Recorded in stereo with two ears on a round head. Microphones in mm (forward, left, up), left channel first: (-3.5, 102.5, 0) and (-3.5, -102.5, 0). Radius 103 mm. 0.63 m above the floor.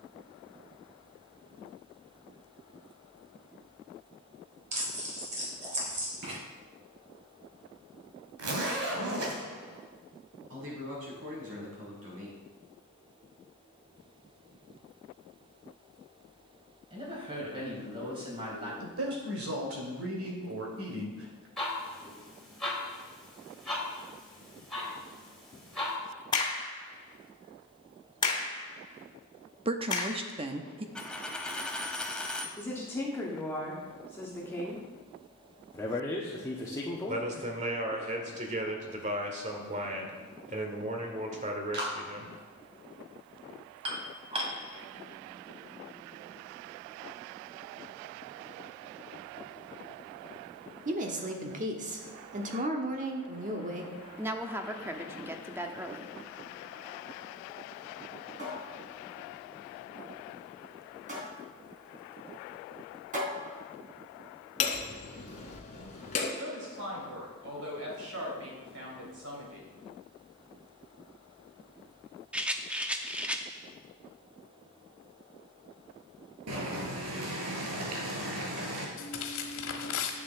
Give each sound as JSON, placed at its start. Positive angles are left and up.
{"t": 4.7, "sound": "tearing paper", "side_deg": -35, "distance_m": 3.0}
{"t": 6.2, "sound": "writing", "side_deg": -60, "distance_m": 5.0}
{"t": 8.4, "sound": "a zipper", "side_deg": -75, "distance_m": 2.0}
{"t": 10.5, "sound": "a man speaking", "side_deg": -70, "distance_m": 5.0}
{"t": 16.9, "sound": "a woman speaking", "side_deg": -25, "distance_m": 4.0}
{"t": 18.8, "sound": "a man speaking", "side_deg": -70, "distance_m": 2.5}
{"t": 21.6, "sound": "ticking", "side_deg": 0, "distance_m": 3.5}
{"t": 26.3, "sound": "a crack", "side_deg": 20, "distance_m": 2.0}
{"t": 29.6, "sound": "a woman speaking", "side_deg": -25, "distance_m": 0.7}
{"t": 30.9, "sound": "a dropped coin", "side_deg": 5, "distance_m": 0.8}
{"t": 32.6, "sound": "a woman speaking", "side_deg": 10, "distance_m": 1.5}
{"t": 35.7, "sound": "a man speaking", "side_deg": 15, "distance_m": 1.1}
{"t": 37.1, "sound": "a man speaking", "side_deg": -35, "distance_m": 1.8}
{"t": 41.7, "sound": "a clap", "side_deg": -55, "distance_m": 3.5}
{"t": 43.9, "sound": "dishes clattering", "side_deg": -30, "distance_m": 2.5}
{"t": 50.9, "sound": "a woman speaking", "side_deg": -35, "distance_m": 1.3}
{"t": 54.2, "sound": "a woman speaking", "side_deg": -10, "distance_m": 0.8}
{"t": 58.4, "sound": "a cupboard door", "side_deg": -40, "distance_m": 3.0}
{"t": 64.6, "sound": "hammering", "side_deg": 35, "distance_m": 2.0}
{"t": 66.4, "sound": "a woman speaking", "side_deg": -75, "distance_m": 3.5}
{"t": 72.3, "sound": "a rattle", "side_deg": -5, "distance_m": 0.6}
{"t": 76.5, "sound": "boiling", "side_deg": -80, "distance_m": 2.0}
{"t": 79.0, "sound": "tearing paper", "side_deg": 65, "distance_m": 1.4}